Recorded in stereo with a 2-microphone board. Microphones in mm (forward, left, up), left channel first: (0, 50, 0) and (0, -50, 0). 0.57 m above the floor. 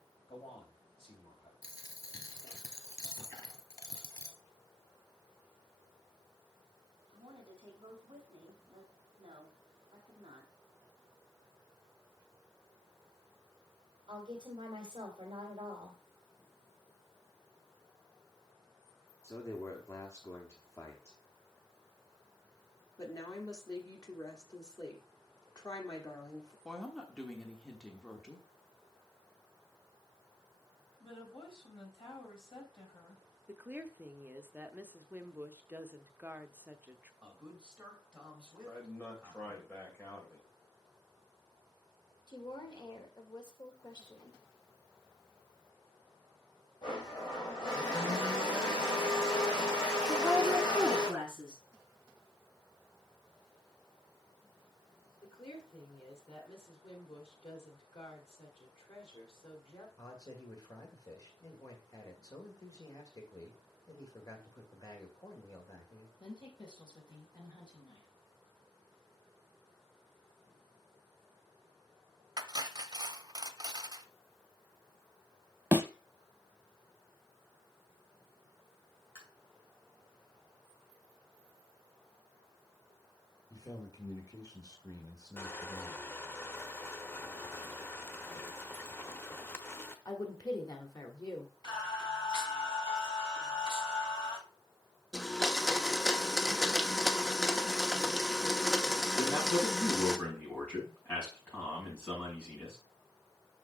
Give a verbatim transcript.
Go on, Seymour Hutton. I wanted to take Rose with me, but no, I could not. I'll get him by myself, or not at all. So they were at last going to fight. But now I must leave you to rest and sleep. Try, my darling. Why, I'm not doing any hinting, Virgil. But a voice from the tower said to her, the clear thing is that Missus Wimbush doesn't guard such a... Tr- a good start, Tom Swift. I'd not try to back out of it. She wore an air of wistful questioning. Glasses. The clear thing is that Missus Wimbush doesn't guard such a treasure so gently. Odd said he would fry the fish and went at it so enthusiastically that he forgot to put the bag of cornmeal back in. Then take pistols with me and a hunting knife. He found the communication screen and snapped it out. I wouldn't pity them if I were you. Is that what you over in the orchard? Asked Tom in some uneasiness.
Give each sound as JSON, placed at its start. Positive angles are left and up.
{"t": 0.3, "sound": "a man speaking", "side_deg": 75, "distance_m": 2.5}
{"t": 1.6, "sound": "a dropped coin", "side_deg": 40, "distance_m": 1.3}
{"t": 7.1, "sound": "a woman speaking", "side_deg": -55, "distance_m": 2.0}
{"t": 14.1, "sound": "a woman speaking", "side_deg": -50, "distance_m": 2.0}
{"t": 19.2, "sound": "a man speaking", "side_deg": 35, "distance_m": 1.0}
{"t": 23.0, "sound": "a woman speaking", "side_deg": 40, "distance_m": 1.5}
{"t": 26.6, "sound": "a woman speaking", "side_deg": 5, "distance_m": 1.1}
{"t": 31.0, "sound": "a woman speaking", "side_deg": 65, "distance_m": 4.0}
{"t": 33.5, "sound": "a woman speaking", "side_deg": -20, "distance_m": 0.6}
{"t": 37.2, "sound": "a man speaking", "side_deg": -10, "distance_m": 3.5}
{"t": 38.6, "sound": "a man speaking", "side_deg": 20, "distance_m": 3.0}
{"t": 42.3, "sound": "a woman speaking", "side_deg": 50, "distance_m": 1.6}
{"t": 46.8, "sound": "a blender", "side_deg": 55, "distance_m": 3.5}
{"t": 50.1, "sound": "a woman speaking", "side_deg": 50, "distance_m": 5.5}
{"t": 55.2, "sound": "a woman speaking", "side_deg": 65, "distance_m": 1.6}
{"t": 60.0, "sound": "a man speaking", "side_deg": 40, "distance_m": 2.0}
{"t": 66.2, "sound": "a woman speaking", "side_deg": 50, "distance_m": 3.0}
{"t": 72.4, "sound": "cutlery clinking", "side_deg": -45, "distance_m": 0.5}
{"t": 75.7, "sound": "a thud", "side_deg": -20, "distance_m": 0.7}
{"t": 79.2, "sound": "tapping", "side_deg": 25, "distance_m": 4.0}
{"t": 83.5, "sound": "a man speaking", "side_deg": 40, "distance_m": 1.5}
{"t": 85.4, "sound": "crushing", "side_deg": 25, "distance_m": 0.7}
{"t": 90.0, "sound": "a woman speaking", "side_deg": 45, "distance_m": 1.3}
{"t": 91.6, "sound": "singing", "side_deg": 50, "distance_m": 5.0}
{"t": 95.1, "sound": "a blender", "side_deg": 5, "distance_m": 0.7}
{"t": 99.2, "sound": "a man speaking", "side_deg": 20, "distance_m": 4.5}